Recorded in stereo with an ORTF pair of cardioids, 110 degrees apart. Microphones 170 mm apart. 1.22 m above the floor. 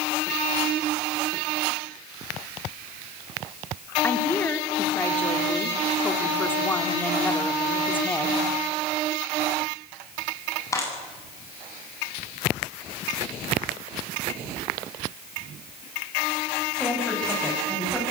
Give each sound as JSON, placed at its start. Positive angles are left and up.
{"t": 4.0, "sound": "a woman speaking", "azimuth_deg": 10, "distance_m": 3.0}
{"t": 10.7, "sound": "a clap", "azimuth_deg": 20, "distance_m": 8.5}
{"t": 16.7, "sound": "a woman speaking", "azimuth_deg": 5, "distance_m": 9.5}